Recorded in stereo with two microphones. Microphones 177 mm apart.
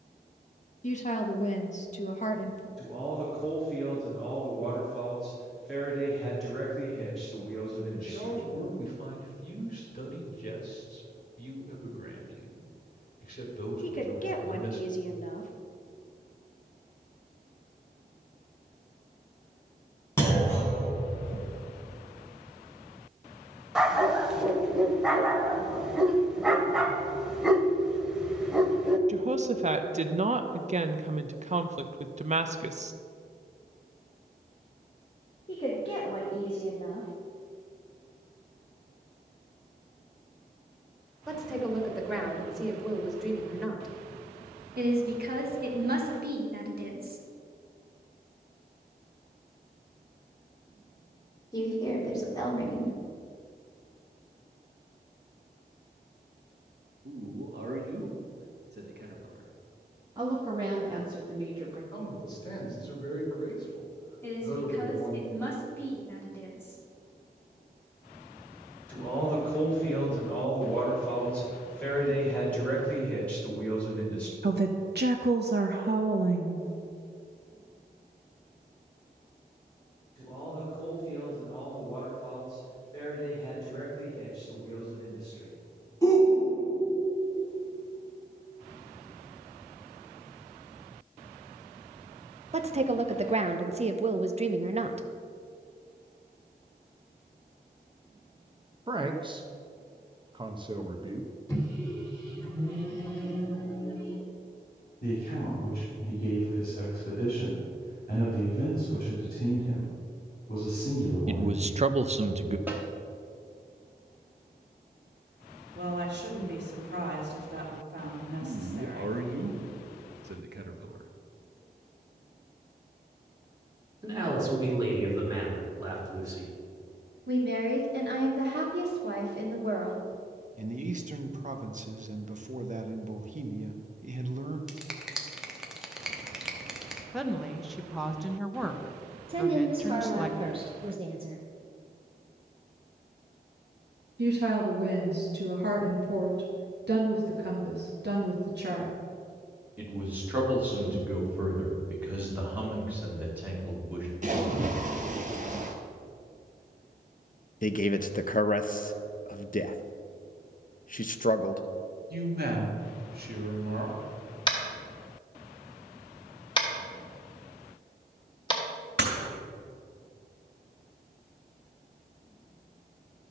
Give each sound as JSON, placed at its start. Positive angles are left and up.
{"t": 0.8, "sound": "a woman speaking", "side_deg": 45, "distance_m": 1.1}
{"t": 2.8, "sound": "a man speaking", "side_deg": 0, "distance_m": 2.0}
{"t": 7.9, "sound": "a man speaking", "side_deg": 45, "distance_m": 2.5}
{"t": 13.8, "sound": "a woman speaking", "side_deg": 50, "distance_m": 1.1}
{"t": 20.2, "sound": "a clunk", "side_deg": 15, "distance_m": 3.0}
{"t": 23.8, "sound": "a dog barking", "side_deg": -5, "distance_m": 0.9}
{"t": 29.1, "sound": "a woman speaking", "side_deg": -40, "distance_m": 0.6}
{"t": 35.5, "sound": "a woman speaking", "side_deg": 30, "distance_m": 1.3}
{"t": 41.3, "sound": "a woman speaking", "side_deg": 0, "distance_m": 1.8}
{"t": 44.8, "sound": "a woman speaking", "side_deg": -60, "distance_m": 1.5}
{"t": 51.5, "sound": "a woman speaking", "side_deg": 20, "distance_m": 2.5}
{"t": 57.0, "sound": "a man speaking", "side_deg": -70, "distance_m": 1.9}
{"t": 60.1, "sound": "a woman speaking", "side_deg": -25, "distance_m": 1.2}
{"t": 61.9, "sound": "a man speaking", "side_deg": 25, "distance_m": 3.0}
{"t": 64.2, "sound": "a woman speaking", "side_deg": 15, "distance_m": 3.0}
{"t": 68.9, "sound": "a man speaking", "side_deg": 5, "distance_m": 3.5}
{"t": 74.4, "sound": "a woman speaking", "side_deg": -70, "distance_m": 0.7}
{"t": 80.2, "sound": "a man speaking", "side_deg": 20, "distance_m": 3.0}
{"t": 86.0, "sound": "a shout", "side_deg": 20, "distance_m": 2.0}
{"t": 92.5, "sound": "a woman speaking", "side_deg": -40, "distance_m": 0.7}
{"t": 98.9, "sound": "a man speaking", "side_deg": -25, "distance_m": 0.7}
{"t": 101.5, "sound": "a microwave", "side_deg": 15, "distance_m": 1.8}
{"t": 105.0, "sound": "a man speaking", "side_deg": 50, "distance_m": 3.0}
{"t": 111.3, "sound": "a man speaking", "side_deg": -40, "distance_m": 0.5}
{"t": 112.7, "sound": "a snare drum", "side_deg": -10, "distance_m": 1.3}
{"t": 115.8, "sound": "a woman speaking", "side_deg": -85, "distance_m": 2.5}
{"t": 118.4, "sound": "a man speaking", "side_deg": -75, "distance_m": 1.0}
{"t": 124.0, "sound": "a man speaking", "side_deg": -20, "distance_m": 3.0}
{"t": 127.3, "sound": "a woman speaking", "side_deg": -75, "distance_m": 2.0}
{"t": 130.6, "sound": "a man speaking", "side_deg": -45, "distance_m": 0.9}
{"t": 134.7, "sound": "a finger snap", "side_deg": -5, "distance_m": 1.1}
{"t": 137.1, "sound": "a woman speaking", "side_deg": 0, "distance_m": 0.7}
{"t": 139.3, "sound": "a woman speaking", "side_deg": -30, "distance_m": 0.9}
{"t": 144.2, "sound": "a woman speaking", "side_deg": -75, "distance_m": 1.3}
{"t": 149.8, "sound": "a man speaking", "side_deg": -10, "distance_m": 2.5}
{"t": 154.2, "sound": "a splash", "side_deg": -45, "distance_m": 1.1}
{"t": 157.6, "sound": "a man speaking", "side_deg": 50, "distance_m": 0.5}
{"t": 162.1, "sound": "a man speaking", "side_deg": -65, "distance_m": 1.7}
{"t": 164.5, "sound": "tapping", "side_deg": 25, "distance_m": 1.3}
{"t": 169.0, "sound": "breaking glass", "side_deg": -75, "distance_m": 2.5}